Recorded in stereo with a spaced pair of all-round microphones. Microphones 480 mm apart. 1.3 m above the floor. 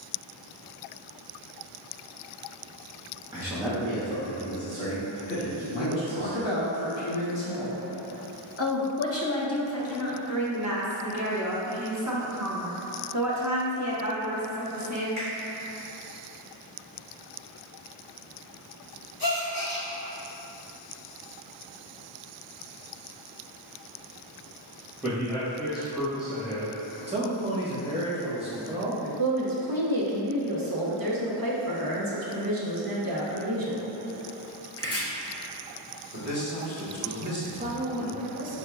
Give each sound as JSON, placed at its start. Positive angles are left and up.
{"t": 3.3, "sound": "a man speaking", "side_deg": -10, "distance_m": 0.8}
{"t": 5.8, "sound": "a man speaking", "side_deg": 65, "distance_m": 0.8}
{"t": 8.6, "sound": "a woman speaking", "side_deg": 30, "distance_m": 0.7}
{"t": 10.3, "sound": "a woman speaking", "side_deg": -35, "distance_m": 1.3}
{"t": 15.2, "sound": "a finger snap", "side_deg": -35, "distance_m": 1.7}
{"t": 19.2, "sound": "a gasp", "side_deg": 45, "distance_m": 1.1}
{"t": 25.0, "sound": "a man speaking", "side_deg": 0, "distance_m": 1.2}
{"t": 27.1, "sound": "a man speaking", "side_deg": -10, "distance_m": 1.2}
{"t": 29.2, "sound": "a woman speaking", "side_deg": -45, "distance_m": 0.9}
{"t": 34.8, "sound": "chopping", "side_deg": 30, "distance_m": 1.0}
{"t": 36.1, "sound": "a man speaking", "side_deg": -40, "distance_m": 1.3}
{"t": 37.5, "sound": "a woman speaking", "side_deg": -20, "distance_m": 0.7}